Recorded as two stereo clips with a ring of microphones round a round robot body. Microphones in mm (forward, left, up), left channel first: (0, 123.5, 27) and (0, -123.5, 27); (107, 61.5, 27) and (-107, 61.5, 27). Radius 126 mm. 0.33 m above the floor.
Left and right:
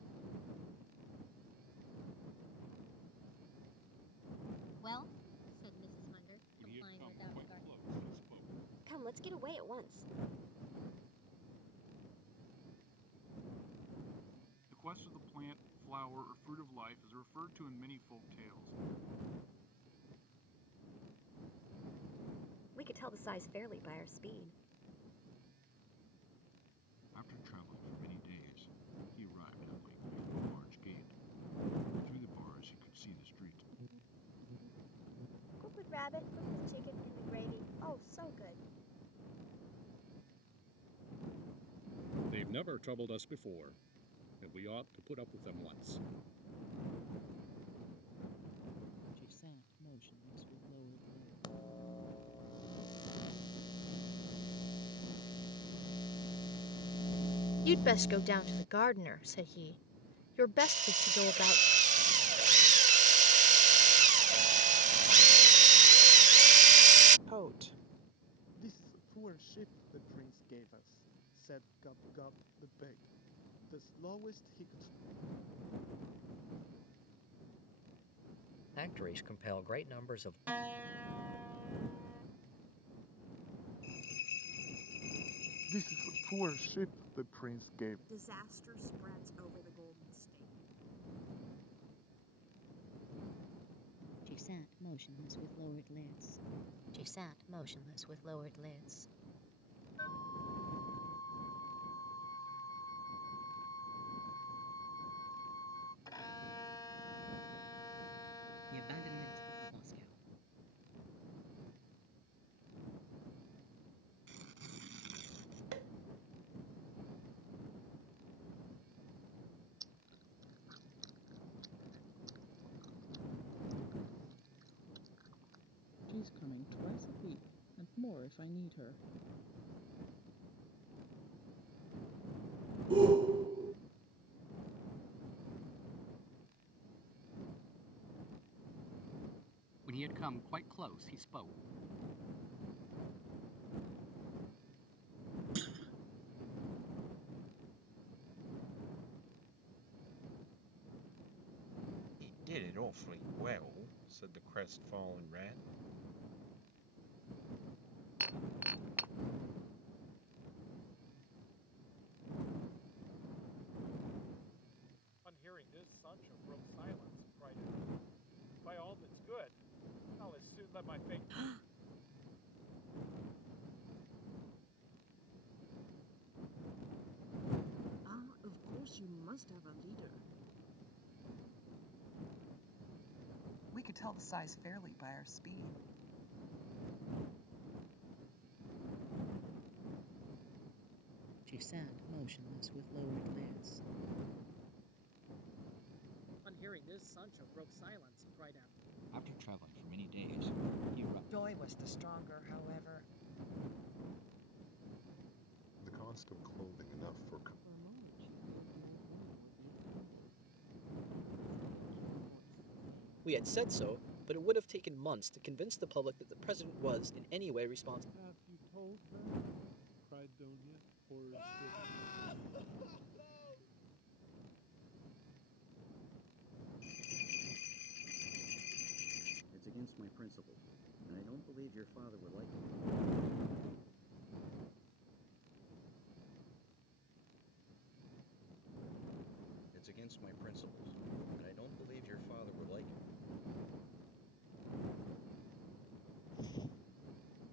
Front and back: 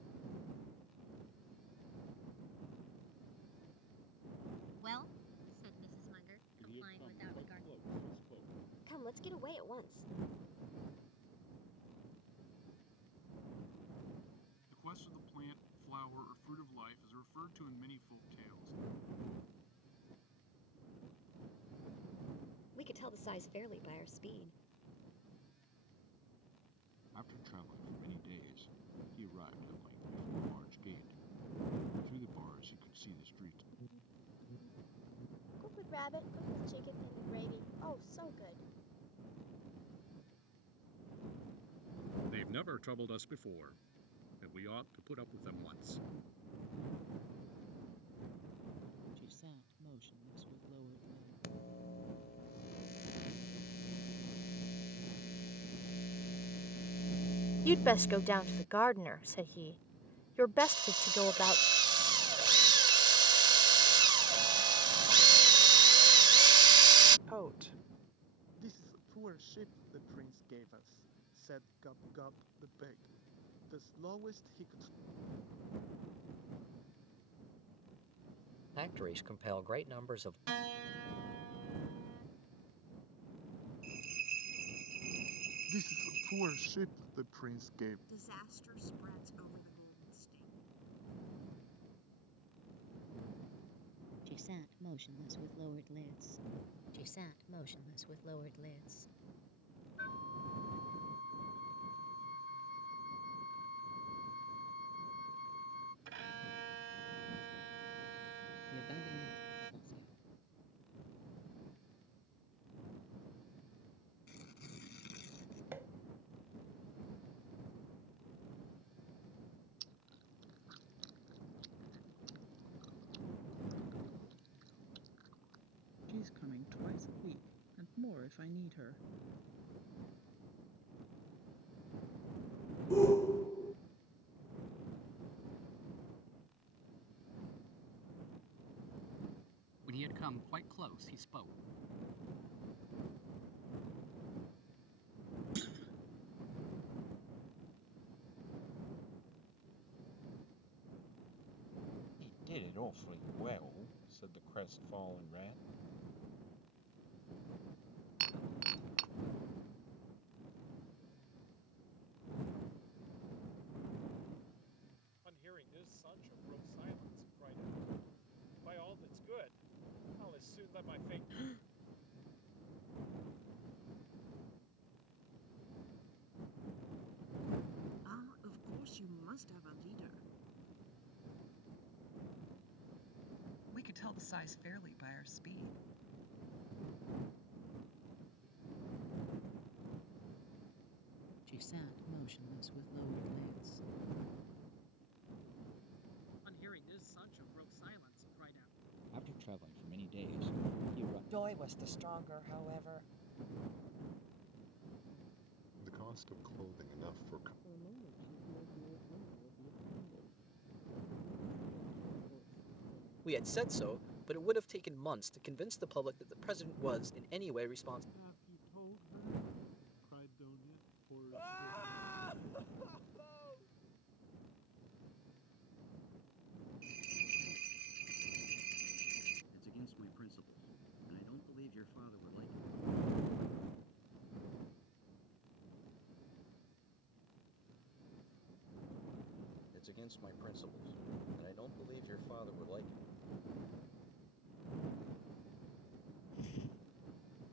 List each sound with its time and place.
4.8 s a woman speaking: 165° left; by 7.6 s 160° left
6.6 s a man speaking: 70° right
8.9 s a woman speaking: 40° right
14.7 s a man speaking: 10° right
22.8 s a woman speaking: 15° left
27.1 s a man speaking: 115° left
33.7 s an alarm: 50° right
35.6 s a woman speaking: 30° left
42.3 s a man speaking: 155° right
49.2 s a woman speaking: 145° left
51.4 s a microwave: 25° left
57.6 s a woman speaking: 75° left
60.6 s a drill: 125° right
67.3 s a woman speaking: 105° right
68.6 s a man speaking: 150° left
78.8 s a man speaking: 130° left
80.5 s a piano: 175° right
83.8 s a bell: 135° left
85.7 s a man speaking: 175° left
88.1 s a woman speaking: 10° right
94.3 s a woman speaking: 145° left
96.9 s a woman speaking: straight ahead
100.0 s a flute: 20° left
106.0 s a violin: 165° left
108.7 s a man speaking: 70° right
114.3 s tearing paper: 50° right
115.7 s a pop: 100° right
119.8 s chewing: 165° right
126.1 s a woman speaking: 160° left
132.9 s a shout: 55° right
139.9 s a man speaking: 175° right
145.6 s a clunk: 130° right
152.2 s a man speaking: 60° right
158.2 s breaking glass: 175° right
165.2 s a man speaking: 170° left
171.3 s a gasp: 60° right
178.1 s a woman speaking: 165° right
183.7 s a woman speaking: 15° left
191.5 s a woman speaking: 30° right
196.4 s a man speaking: 15° right
199.1 s a man speaking: 110° right
201.3 s a woman speaking: 125° left
205.8 s a man speaking: 145° left
207.6 s a woman speaking: 75° right
213.2 s a man speaking: 85° right
218.1 s a man speaking: 35° right
221.3 s crying: 70° left
226.8 s a bell: 135° left
229.5 s a man speaking: 10° right
239.7 s a man speaking: 60° left
246.3 s a thud: 15° left